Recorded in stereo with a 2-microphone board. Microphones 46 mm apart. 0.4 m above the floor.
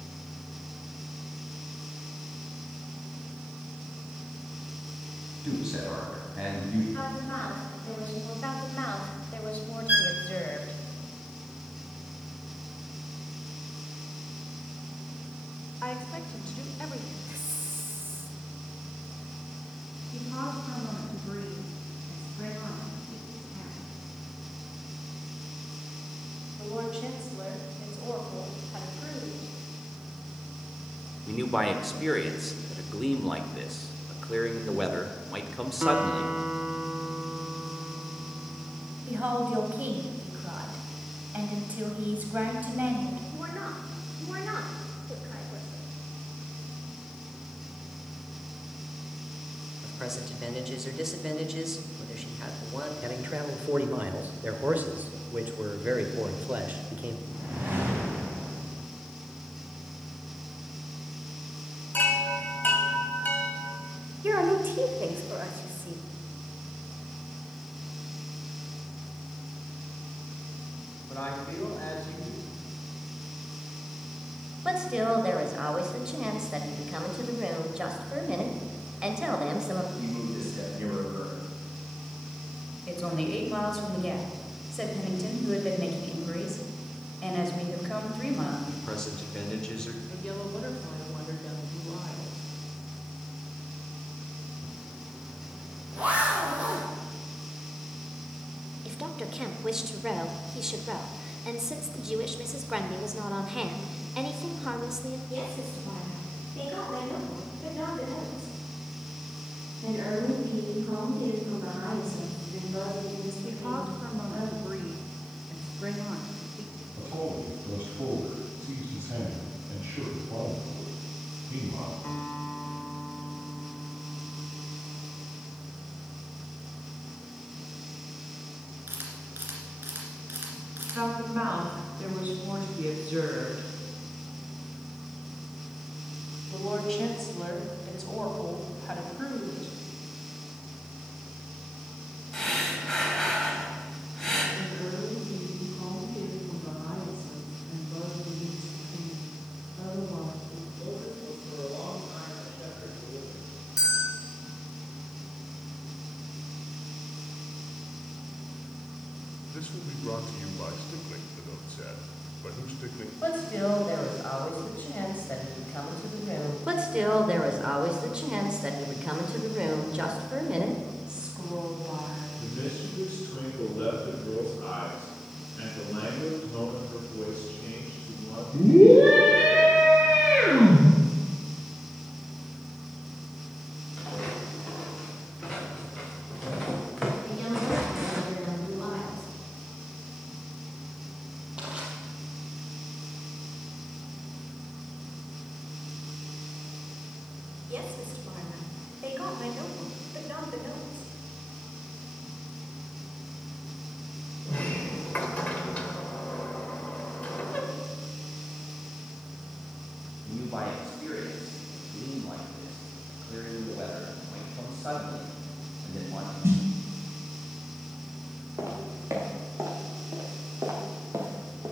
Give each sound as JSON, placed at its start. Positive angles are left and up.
{"t": 5.4, "sound": "a man speaking", "side_deg": -10, "distance_m": 2.5}
{"t": 6.9, "sound": "a woman speaking", "side_deg": 40, "distance_m": 4.5}
{"t": 8.4, "sound": "a woman speaking", "side_deg": 35, "distance_m": 1.5}
{"t": 9.9, "sound": "a violin", "side_deg": -40, "distance_m": 2.5}
{"t": 15.8, "sound": "a woman speaking", "side_deg": 25, "distance_m": 1.0}
{"t": 17.3, "sound": "a hiss", "side_deg": -50, "distance_m": 0.5}
{"t": 20.1, "sound": "a woman speaking", "side_deg": 20, "distance_m": 4.5}
{"t": 26.6, "sound": "a woman speaking", "side_deg": -15, "distance_m": 2.0}
{"t": 31.3, "sound": "a man speaking", "side_deg": 0, "distance_m": 0.9}
{"t": 35.8, "sound": "a guitar", "side_deg": -25, "distance_m": 0.8}
{"t": 39.1, "sound": "a woman speaking", "side_deg": -40, "distance_m": 1.9}
{"t": 43.3, "sound": "a woman speaking", "side_deg": -20, "distance_m": 1.4}
{"t": 49.8, "sound": "a man speaking", "side_deg": -10, "distance_m": 1.1}
{"t": 53.0, "sound": "a man speaking", "side_deg": -35, "distance_m": 0.9}
{"t": 57.3, "sound": "a whoosh", "side_deg": -45, "distance_m": 3.5}
{"t": 61.9, "sound": "a chime", "side_deg": 40, "distance_m": 2.5}
{"t": 64.2, "sound": "a woman speaking", "side_deg": -50, "distance_m": 1.2}
{"t": 71.1, "sound": "a man speaking", "side_deg": 40, "distance_m": 2.0}
{"t": 74.7, "sound": "a woman speaking", "side_deg": -20, "distance_m": 1.4}
{"t": 80.0, "sound": "a man speaking", "side_deg": -60, "distance_m": 3.5}
{"t": 82.9, "sound": "a woman speaking", "side_deg": 0, "distance_m": 1.9}
{"t": 88.7, "sound": "a man speaking", "side_deg": 15, "distance_m": 1.4}
{"t": 90.1, "sound": "a woman speaking", "side_deg": 15, "distance_m": 1.4}
{"t": 94.6, "sound": "a zipper", "side_deg": -25, "distance_m": 2.5}
{"t": 98.8, "sound": "a woman speaking", "side_deg": -10, "distance_m": 1.0}
{"t": 105.3, "sound": "a woman speaking", "side_deg": -10, "distance_m": 5.5}
{"t": 109.8, "sound": "a woman speaking", "side_deg": -65, "distance_m": 5.0}
{"t": 113.4, "sound": "a woman speaking", "side_deg": -25, "distance_m": 1.0}
{"t": 117.0, "sound": "a man speaking", "side_deg": -50, "distance_m": 3.0}
{"t": 122.0, "sound": "a guitar", "side_deg": 30, "distance_m": 1.6}
{"t": 128.9, "sound": "a camera shutter", "side_deg": -50, "distance_m": 2.0}
{"t": 130.9, "sound": "a woman speaking", "side_deg": -40, "distance_m": 3.0}
{"t": 136.5, "sound": "a woman speaking", "side_deg": 10, "distance_m": 2.5}
{"t": 142.3, "sound": "breathing", "side_deg": 5, "distance_m": 2.5}
{"t": 144.6, "sound": "a woman speaking", "side_deg": 25, "distance_m": 5.5}
{"t": 150.7, "sound": "a man speaking", "side_deg": -20, "distance_m": 6.0}
{"t": 153.8, "sound": "a bell", "side_deg": -5, "distance_m": 4.0}
{"t": 159.5, "sound": "a man speaking", "side_deg": 30, "distance_m": 1.1}
{"t": 163.2, "sound": "a woman speaking", "side_deg": 40, "distance_m": 2.5}
{"t": 166.7, "sound": "a woman speaking", "side_deg": -20, "distance_m": 1.4}
{"t": 171.1, "sound": "a woman speaking", "side_deg": -15, "distance_m": 3.0}
{"t": 172.4, "sound": "a man speaking", "side_deg": 35, "distance_m": 4.5}
{"t": 178.5, "sound": "a scream", "side_deg": -15, "distance_m": 5.5}
{"t": 184.0, "sound": "footsteps", "side_deg": 20, "distance_m": 5.0}
{"t": 187.2, "sound": "a woman speaking", "side_deg": 5, "distance_m": 3.5}
{"t": 191.6, "sound": "crushing", "side_deg": -25, "distance_m": 3.0}
{"t": 197.7, "sound": "a woman speaking", "side_deg": -40, "distance_m": 2.0}
{"t": 204.4, "sound": "a sliding door", "side_deg": 30, "distance_m": 1.6}
{"t": 210.2, "sound": "a man speaking", "side_deg": 0, "distance_m": 1.8}
{"t": 216.4, "sound": "a snare drum", "side_deg": -60, "distance_m": 2.5}
{"t": 218.6, "sound": "footsteps", "side_deg": -65, "distance_m": 4.0}